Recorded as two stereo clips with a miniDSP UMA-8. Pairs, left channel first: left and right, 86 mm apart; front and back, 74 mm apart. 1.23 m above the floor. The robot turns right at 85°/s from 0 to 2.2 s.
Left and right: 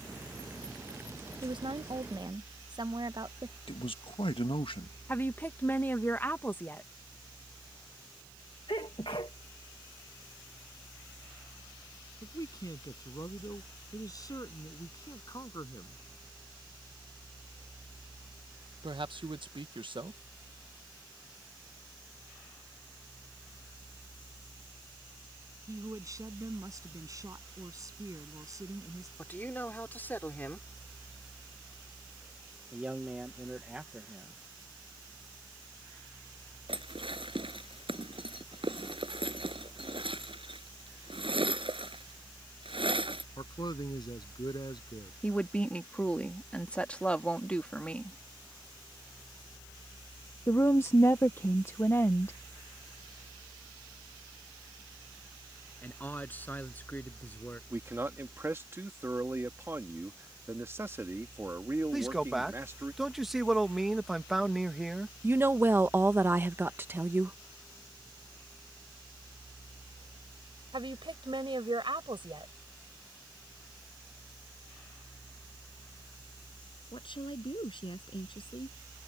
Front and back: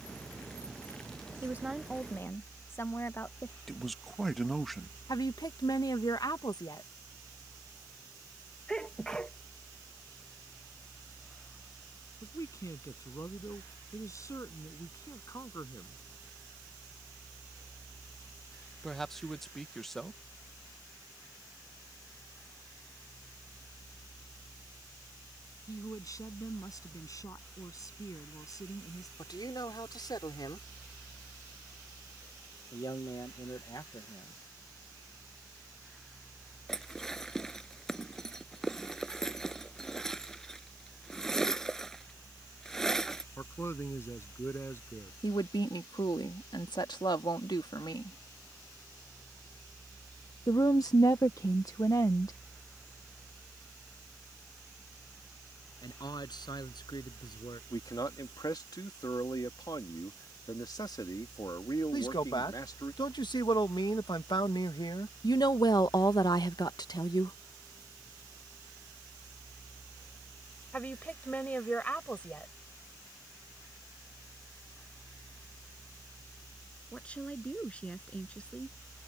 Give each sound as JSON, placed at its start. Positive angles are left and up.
{"t": 1.4, "sound": "a woman speaking", "azimuth_deg": -125}
{"t": 3.7, "sound": "a man speaking", "azimuth_deg": 90}
{"t": 5.1, "sound": "a woman speaking", "azimuth_deg": 25}
{"t": 8.7, "sound": "a sneeze", "azimuth_deg": 75}
{"t": 12.2, "sound": "a man speaking", "azimuth_deg": 45}
{"t": 18.8, "sound": "a man speaking", "azimuth_deg": -85}
{"t": 25.7, "sound": "a woman speaking", "azimuth_deg": -40}
{"t": 29.2, "sound": "a man speaking", "azimuth_deg": 20}
{"t": 32.7, "sound": "a man speaking", "azimuth_deg": -15}
{"t": 36.7, "sound": "dishes clattering", "azimuth_deg": -85}
{"t": 43.4, "sound": "a man speaking", "azimuth_deg": 55}
{"t": 45.2, "sound": "a woman speaking", "azimuth_deg": 15}
{"t": 50.5, "sound": "a woman speaking", "azimuth_deg": 30}
{"t": 55.8, "sound": "a man speaking", "azimuth_deg": 20}
{"t": 57.7, "sound": "a man speaking", "azimuth_deg": -30}
{"t": 61.9, "sound": "a man speaking", "azimuth_deg": -5}
{"t": 65.2, "sound": "a woman speaking", "azimuth_deg": -25}
{"t": 70.7, "sound": "a woman speaking", "azimuth_deg": -70}
{"t": 76.9, "sound": "a woman speaking", "azimuth_deg": 75}